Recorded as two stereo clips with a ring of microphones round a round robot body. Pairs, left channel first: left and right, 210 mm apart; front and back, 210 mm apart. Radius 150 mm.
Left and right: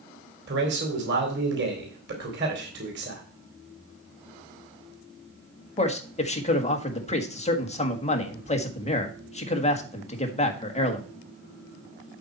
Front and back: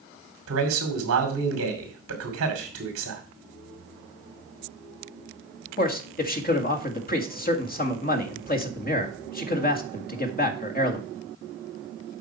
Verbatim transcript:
Teresa was lively and gay, but coquettish to excess. Of course, if she could have offered the priest a certain sum of money in place of the mirror, she could have asked them to give back her heirloom.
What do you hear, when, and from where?
0.5 s a man speaking: 145° right, 2.5 m
5.8 s a man speaking: 35° left, 1.7 m